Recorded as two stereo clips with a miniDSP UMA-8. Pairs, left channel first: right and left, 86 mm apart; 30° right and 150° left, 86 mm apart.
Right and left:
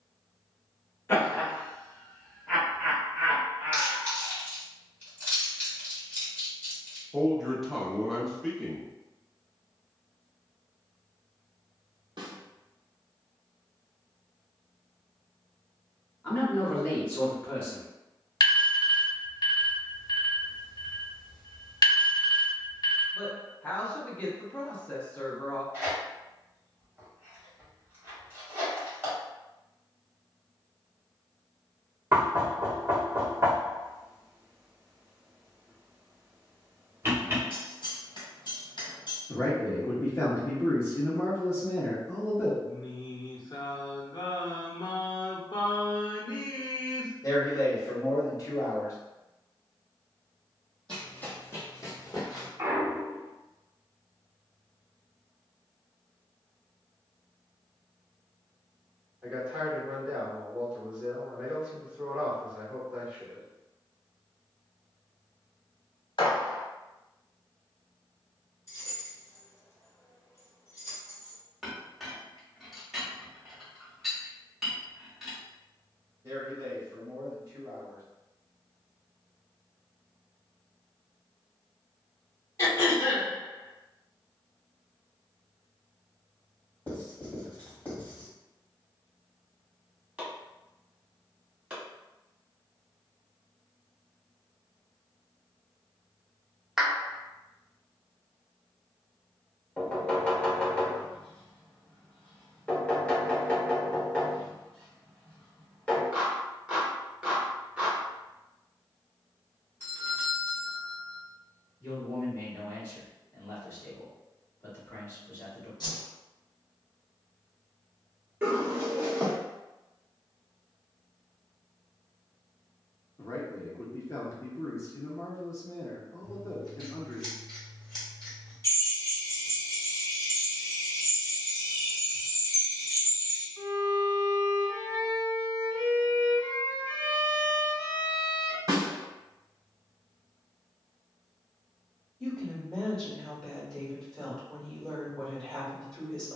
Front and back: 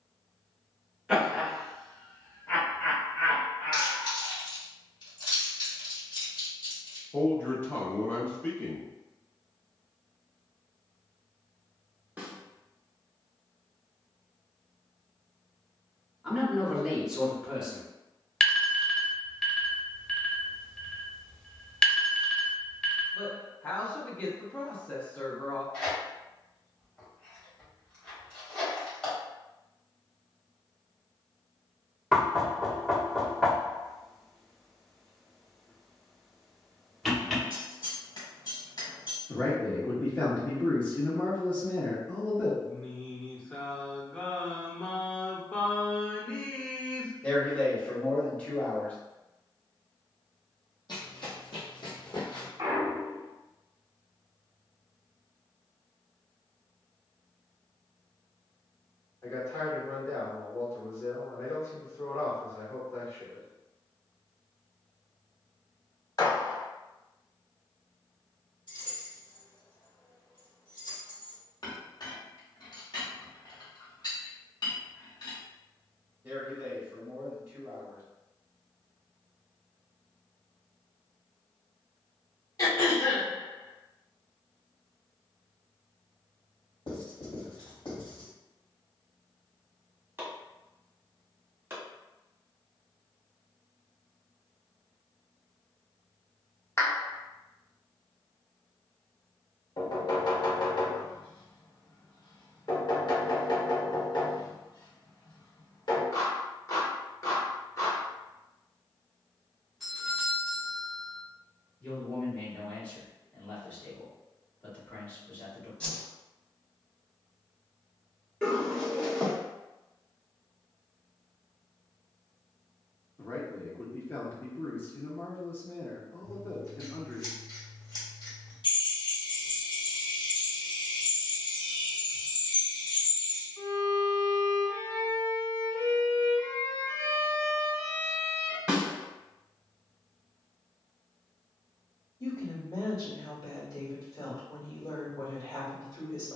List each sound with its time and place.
1.1 s laughter: 135° right, 0.8 m; by 4.2 s 15° left, 1.3 m
3.7 s chewing: 20° right, 1.5 m
7.1 s a man speaking: 5° left, 0.7 m
12.2 s a snare drum: 80° left, 0.7 m
16.2 s a man speaking: 135° right, 1.0 m
18.4 s an alarm: 110° right, 0.8 m
23.1 s a woman speaking: 55° right, 0.7 m
25.7 s tearing paper: 40° left, 1.4 m
32.1 s knocking: 55° left, 0.9 m
37.5 s scissors: 65° right, 1.4 m
39.3 s a man speaking: 70° right, 0.7 m
42.6 s singing: 105° right, 0.6 m
47.2 s a man speaking: 95° right, 1.0 m
50.9 s running footsteps: 10° right, 1.0 m; by 52.5 s 55° right, 1.4 m
52.6 s a clunk: 130° left, 0.6 m
59.2 s a man speaking: 15° left, 1.2 m
66.2 s a gunshot: 75° right, 0.8 m
68.7 s keys jangling: 45° right, 1.2 m
71.6 s a clink: straight ahead, 1.2 m
76.2 s a man speaking: 90° left, 1.3 m
82.6 s throat clearing: 50° right, 1.2 m
86.9 s writing: 20° right, 1.3 m
90.2 s chopping: 155° left, 1.4 m
96.8 s a clap: 5° left, 0.7 m
99.8 s knocking: 15° right, 1.0 m
106.1 s a clap: 15° left, 1.0 m
109.8 s a doorbell: 120° right, 1.1 m
111.8 s a man speaking: 70° right, 1.3 m
115.8 s a whoosh: 100° right, 1.0 m
118.4 s a bird: 40° left, 1.1 m
123.2 s a man speaking: 70° right, 0.8 m
126.2 s scissors: 5° right, 1.4 m
128.6 s a drill: 40° right, 0.6 m
133.6 s a violin: 60° right, 1.7 m
138.7 s a snare drum: 80° left, 1.4 m
142.2 s a woman speaking: 10° right, 1.6 m